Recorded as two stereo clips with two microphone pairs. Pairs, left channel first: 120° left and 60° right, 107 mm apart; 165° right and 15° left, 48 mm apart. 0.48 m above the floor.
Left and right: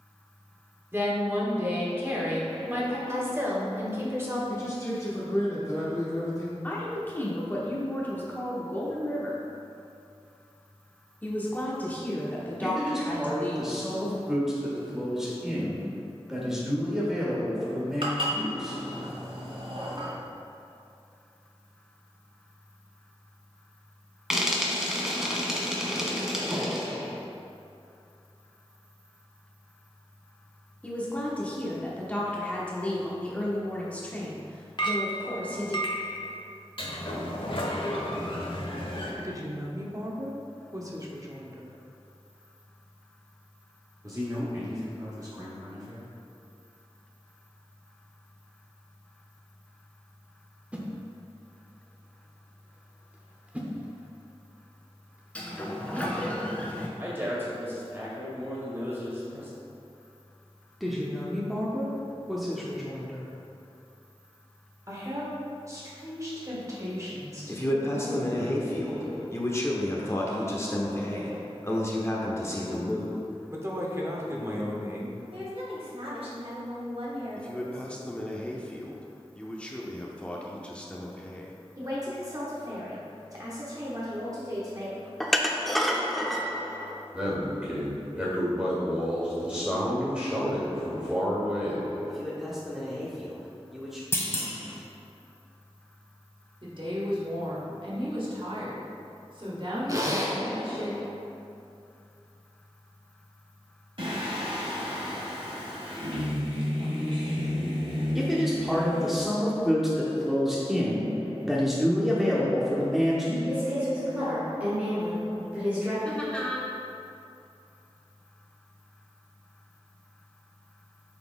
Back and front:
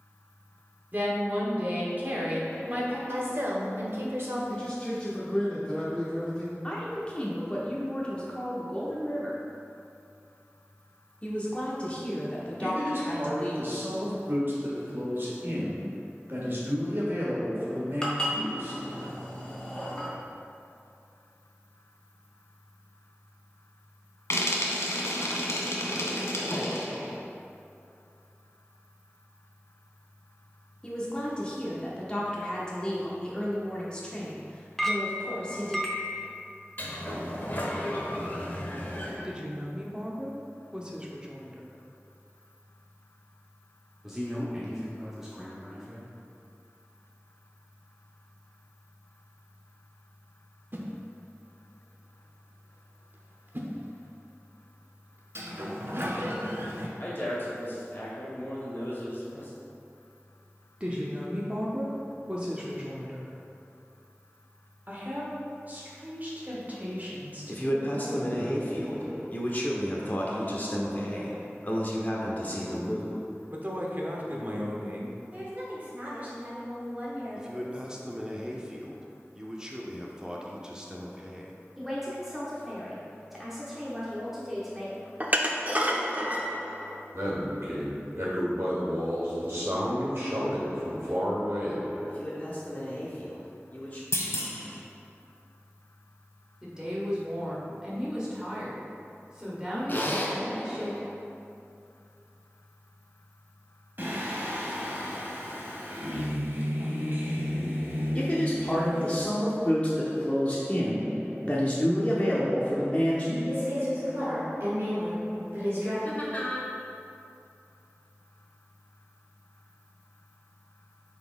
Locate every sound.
0.9 s a woman speaking: straight ahead, 1.2 m
3.1 s a woman speaking: 5° left, 1.4 m
4.5 s a man speaking: 140° left, 1.0 m
6.6 s a woman speaking: 160° left, 0.9 m
11.2 s a woman speaking: 170° left, 1.2 m
12.6 s a man speaking: 25° left, 1.7 m
18.0 s dishes clattering: 90° right, 1.7 m
24.3 s frying: 145° right, 1.2 m
30.8 s a woman speaking: 165° left, 1.1 m
34.8 s a clink: 110° left, 0.7 m
36.8 s a sliding door: 150° left, 0.9 m
39.2 s a woman speaking: 35° right, 0.8 m
44.0 s a man speaking: 50° right, 1.2 m
50.7 s a whoosh: 15° left, 0.7 m
55.4 s a sliding door: 45° left, 1.0 m
57.0 s a man speaking: 125° right, 2 m
60.8 s a woman speaking: 30° left, 0.8 m
64.9 s a woman speaking: 15° right, 1.7 m
67.5 s a man speaking: 165° left, 0.9 m
73.5 s a man speaking: 5° right, 0.9 m
75.3 s a woman speaking: 40° right, 2 m
77.3 s a man speaking: 55° left, 0.7 m
81.8 s a man speaking: 60° right, 1.1 m
85.2 s dishes clattering: 35° left, 0.6 m
87.1 s a man speaking: 15° left, 2 m
92.1 s a man speaking: 150° right, 0.8 m
94.1 s a clunk: 175° right, 1.2 m
96.6 s a woman speaking: 50° right, 1.6 m
99.9 s a zipper: 115° right, 1.1 m
104.0 s singing: 25° right, 1.2 m
108.2 s a man speaking: 145° right, 0.7 m
113.5 s a woman speaking: 5° left, 2 m
116.0 s laughter: 170° right, 1.1 m